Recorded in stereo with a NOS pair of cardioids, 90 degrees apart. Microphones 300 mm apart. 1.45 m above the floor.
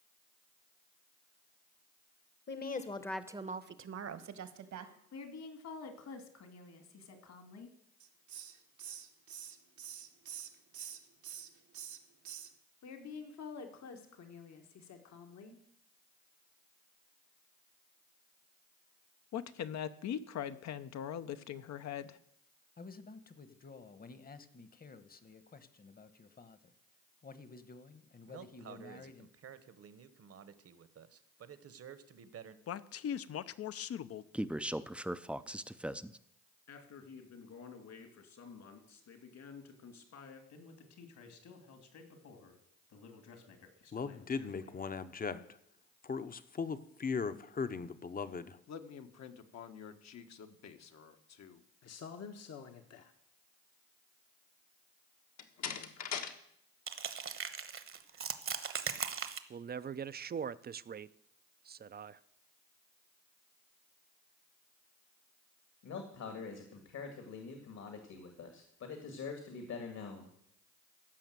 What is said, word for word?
We may as well drive to Amalfi tomorrow, suggested Beth. We're being followed close, Cornelius, he said calmly. We're being followed close, Cornelius, he said calmly. What can that be? Cried Pandora, lifting her head. I was about to withdraw when he asked me carelessly a question about your father, what he was doing, and whether Milk he were married. Milk powder is a comparatively new commodity with us, but it deserves to be better. Black tea is much more suitable. Keepers shall prefer foxes to pheasants. After he had been gone away for some months, they began to conspire. Then with the tea tray still held straight before her, the little dressmaker exclaimed. Love did make one abject, for it was full of fear of hurting the beloved. Let me imprint upon your cheeks a baser or two. I saw them sewing at that. We'll never get ashore at this rate, said I. Milk powder is a comparatively new commodity with us, but it deserves to be better known.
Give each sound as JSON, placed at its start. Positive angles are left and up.
{"t": 2.5, "sound": "a woman speaking", "azimuth_deg": 40, "distance_m": 1.3}
{"t": 5.1, "sound": "a woman speaking", "azimuth_deg": 60, "distance_m": 2.5}
{"t": 8.0, "sound": "a hiss", "azimuth_deg": -70, "distance_m": 1.2}
{"t": 12.8, "sound": "a woman speaking", "azimuth_deg": 65, "distance_m": 1.6}
{"t": 19.3, "sound": "a woman speaking", "azimuth_deg": 65, "distance_m": 0.9}
{"t": 22.8, "sound": "a man speaking", "azimuth_deg": 30, "distance_m": 1.2}
{"t": 28.3, "sound": "a man speaking", "azimuth_deg": -50, "distance_m": 1.2}
{"t": 32.7, "sound": "a man speaking", "azimuth_deg": 50, "distance_m": 0.7}
{"t": 34.3, "sound": "a man speaking", "azimuth_deg": -5, "distance_m": 0.5}
{"t": 36.7, "sound": "a man speaking", "azimuth_deg": 60, "distance_m": 3.0}
{"t": 40.5, "sound": "a man speaking", "azimuth_deg": 65, "distance_m": 3.0}
{"t": 43.9, "sound": "a man speaking", "azimuth_deg": 30, "distance_m": 0.9}
{"t": 48.7, "sound": "a man speaking", "azimuth_deg": 60, "distance_m": 1.3}
{"t": 51.8, "sound": "a man speaking", "azimuth_deg": 55, "distance_m": 1.3}
{"t": 55.4, "sound": "a door slam", "azimuth_deg": 65, "distance_m": 1.5}
{"t": 56.9, "sound": "crushing", "azimuth_deg": -45, "distance_m": 1.1}
{"t": 59.5, "sound": "a man speaking", "azimuth_deg": -30, "distance_m": 0.5}
{"t": 65.8, "sound": "a man speaking", "azimuth_deg": 65, "distance_m": 2.0}